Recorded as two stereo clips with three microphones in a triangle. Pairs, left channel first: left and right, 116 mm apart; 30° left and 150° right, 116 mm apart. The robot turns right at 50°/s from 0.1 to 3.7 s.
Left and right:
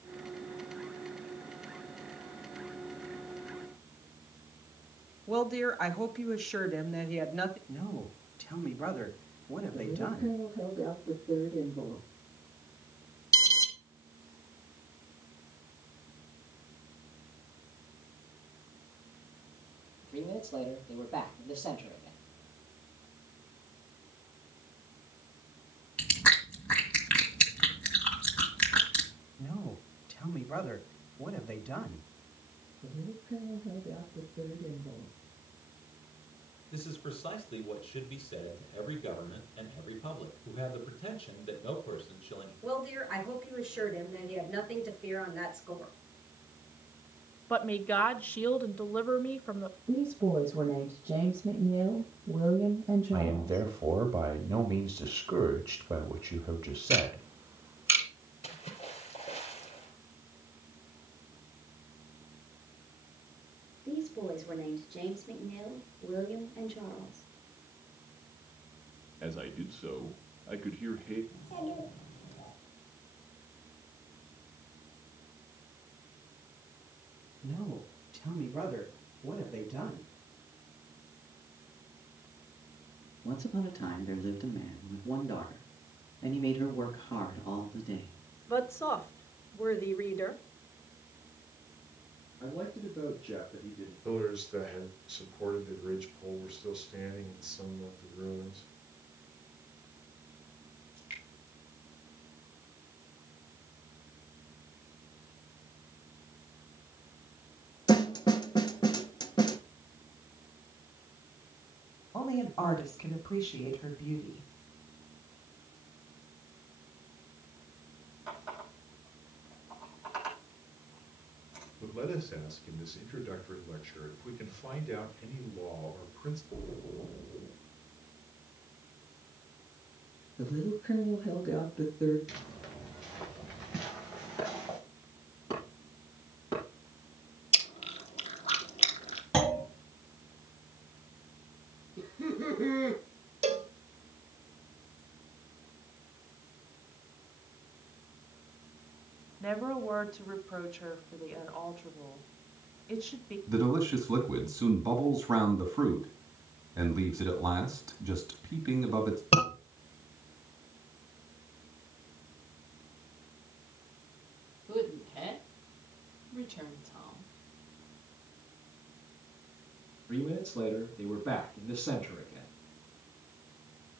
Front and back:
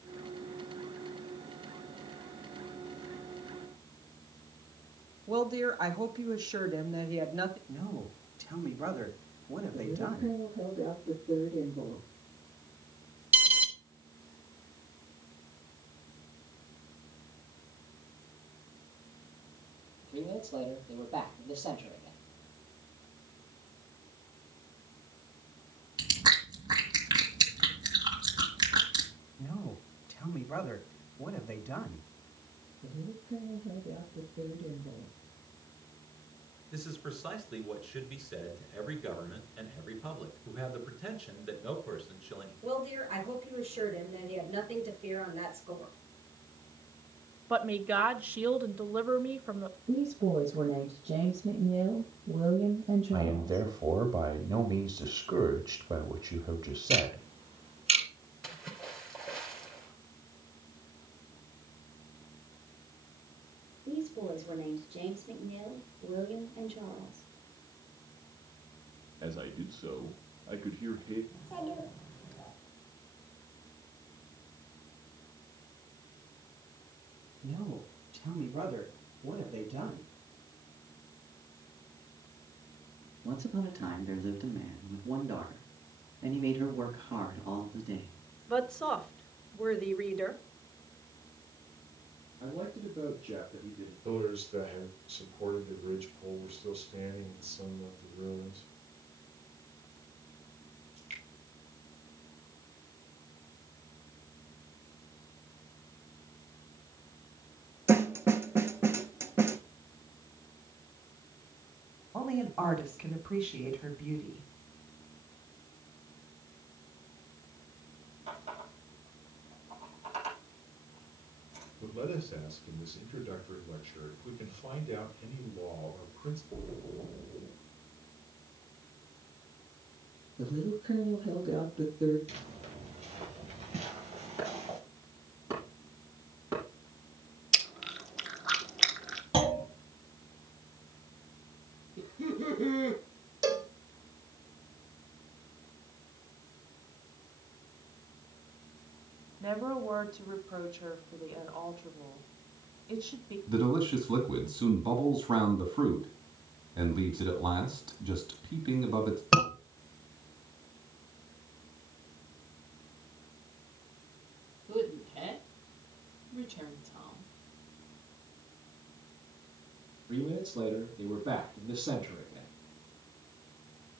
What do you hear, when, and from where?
5.3 s a woman speaking: straight behind, 1.5 m
7.7 s a man speaking: 165° left, 1.8 m
9.7 s a woman speaking: 165° left, 7.5 m
13.3 s an alarm: 140° left, 1.4 m
20.0 s a man speaking: 170° left, 7.5 m
26.0 s chewing: 170° left, 2 m
29.4 s a man speaking: 30° left, 1.2 m
32.8 s a woman speaking: 155° right, 4.5 m
36.7 s a man speaking: 125° left, 3.5 m
42.6 s a woman speaking: 175° right, 5 m
47.5 s a woman speaking: 155° left, 0.9 m
49.9 s a woman speaking: 160° right, 8.5 m
53.1 s a man speaking: 130° right, 1.4 m
56.9 s ticking: 155° right, 1.8 m
58.4 s a splash: 120° left, 3.5 m
63.9 s a woman speaking: straight behind, 6 m
69.2 s a man speaking: 170° right, 1.2 m
71.3 s a child speaking: 105° left, 3.5 m
77.4 s a man speaking: 175° right, 8 m
83.2 s a man speaking: 150° left, 4.5 m
88.5 s a woman speaking: 105° left, 1.2 m
92.4 s a man speaking: 165° left, 4.5 m
94.0 s a man speaking: 175° right, 5 m
101.0 s dripping: 160° right, 7 m
107.9 s a snare drum: 140° left, 0.7 m
112.1 s a woman speaking: 130° left, 1.8 m
118.3 s a running tap: 170° right, 7.5 m
121.8 s a man speaking: straight behind, 5 m
126.5 s a splash: 140° left, 4.5 m
130.4 s a woman speaking: 165° left, 4 m
132.3 s footsteps: straight behind, 7 m; by 134.8 s 170° right, 8 m
134.4 s chopping: 150° left, 5 m
137.5 s chewing: 115° left, 1.1 m
139.3 s a clunk: 170° left, 3.5 m
142.0 s laughter: 160° right, 5.5 m
143.4 s a cowbell: 90° right, 0.8 m
149.4 s a woman speaking: straight behind, 2 m
153.5 s a man speaking: 135° right, 1.9 m
159.3 s a scream: 115° left, 4 m
164.7 s a woman speaking: 170° right, 6.5 m
170.1 s a man speaking: 170° left, 3 m